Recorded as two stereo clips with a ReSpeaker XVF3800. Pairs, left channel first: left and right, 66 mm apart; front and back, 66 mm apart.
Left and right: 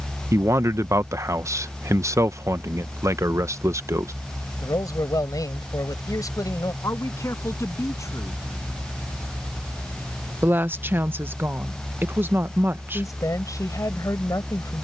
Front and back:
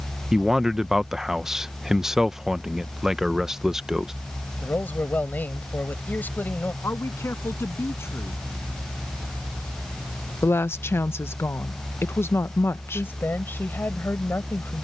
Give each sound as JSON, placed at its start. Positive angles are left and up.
{"t": 0.3, "sound": "a man speaking", "azimuth_deg": -100}
{"t": 4.6, "sound": "a man speaking", "azimuth_deg": 60}
{"t": 6.8, "sound": "a man speaking", "azimuth_deg": 50}
{"t": 10.4, "sound": "a woman speaking", "azimuth_deg": -40}
{"t": 12.9, "sound": "a woman speaking", "azimuth_deg": 55}